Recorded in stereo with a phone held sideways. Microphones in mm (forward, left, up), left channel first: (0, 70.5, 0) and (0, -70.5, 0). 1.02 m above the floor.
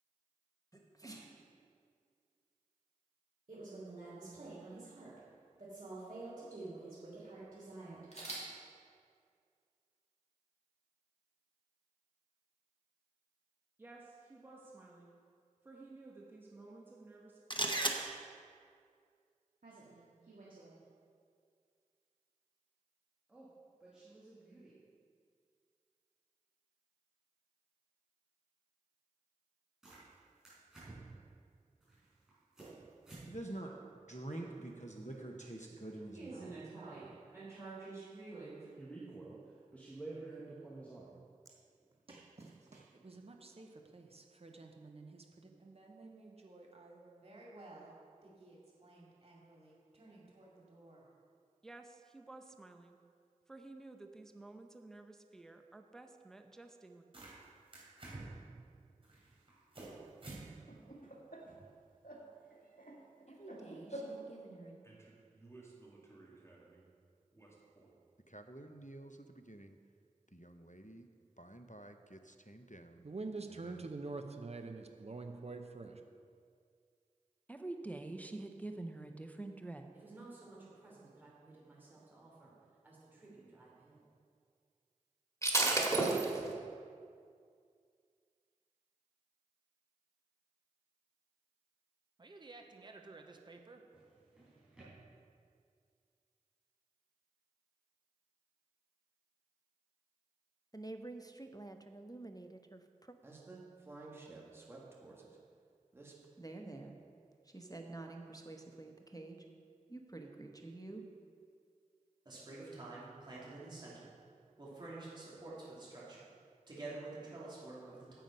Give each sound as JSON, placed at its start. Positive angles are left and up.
{"t": 0.7, "sound": "a sneeze", "side_deg": 25, "distance_m": 1.4}
{"t": 3.5, "sound": "a woman speaking", "side_deg": -85, "distance_m": 3.0}
{"t": 8.1, "sound": "a camera shutter", "side_deg": 55, "distance_m": 2.5}
{"t": 13.8, "sound": "a woman speaking", "side_deg": -15, "distance_m": 1.0}
{"t": 17.5, "sound": "a camera shutter", "side_deg": 35, "distance_m": 0.7}
{"t": 19.6, "sound": "a woman speaking", "side_deg": -85, "distance_m": 1.6}
{"t": 23.3, "sound": "a woman speaking", "side_deg": -5, "distance_m": 1.8}
{"t": 29.8, "sound": "tearing paper", "side_deg": -5, "distance_m": 4.5}
{"t": 33.3, "sound": "a man speaking", "side_deg": 60, "distance_m": 0.7}
{"t": 36.1, "sound": "a woman speaking", "side_deg": -20, "distance_m": 4.5}
{"t": 38.8, "sound": "a man speaking", "side_deg": 10, "distance_m": 1.2}
{"t": 41.5, "sound": "footsteps", "side_deg": -25, "distance_m": 1.8}
{"t": 42.9, "sound": "a woman speaking", "side_deg": -45, "distance_m": 0.9}
{"t": 45.6, "sound": "a woman speaking", "side_deg": -45, "distance_m": 1.3}
{"t": 47.2, "sound": "a woman speaking", "side_deg": -45, "distance_m": 2.0}
{"t": 51.6, "sound": "a woman speaking", "side_deg": 5, "distance_m": 0.6}
{"t": 57.1, "sound": "tearing paper", "side_deg": -40, "distance_m": 3.0}
{"t": 60.7, "sound": "laughter", "side_deg": 75, "distance_m": 1.7}
{"t": 63.3, "sound": "a woman speaking", "side_deg": 55, "distance_m": 1.4}
{"t": 64.8, "sound": "a man speaking", "side_deg": 20, "distance_m": 2.0}
{"t": 68.2, "sound": "a man speaking", "side_deg": 65, "distance_m": 0.5}
{"t": 73.0, "sound": "a man speaking", "side_deg": -50, "distance_m": 0.7}
{"t": 77.5, "sound": "a woman speaking", "side_deg": 10, "distance_m": 0.6}
{"t": 79.9, "sound": "a woman speaking", "side_deg": -15, "distance_m": 2.5}
{"t": 85.4, "sound": "breaking glass", "side_deg": 20, "distance_m": 1.2}
{"t": 92.2, "sound": "a man speaking", "side_deg": -35, "distance_m": 0.7}
{"t": 93.9, "sound": "a drawer", "side_deg": -5, "distance_m": 4.0}
{"t": 100.7, "sound": "a woman speaking", "side_deg": 30, "distance_m": 0.5}
{"t": 103.2, "sound": "a man speaking", "side_deg": -15, "distance_m": 1.6}
{"t": 106.4, "sound": "a woman speaking", "side_deg": 25, "distance_m": 0.9}
{"t": 112.2, "sound": "a man speaking", "side_deg": -30, "distance_m": 2.5}